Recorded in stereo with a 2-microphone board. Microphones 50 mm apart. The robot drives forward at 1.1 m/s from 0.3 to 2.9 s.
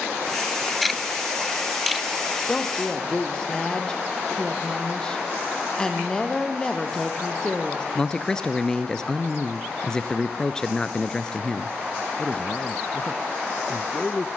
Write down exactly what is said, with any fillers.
Don't be a goose, Madge, he admonished, and never, never take me serious. Monte Cristo remained as unmoved as if the reproach had not been addressed to him. What is wrong? Is David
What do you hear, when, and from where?
0.8 s ticking: centre (ahead or behind), 1.0 m
2.5 s a woman speaking: 20° left (ahead or behind), 3 m; by 7.8 s 15° left (ahead or behind), 3.5 m
8.0 s a man speaking: 15° left (ahead or behind), 1.2 m
12.2 s a man speaking: 25° left (ahead or behind), 1.2 m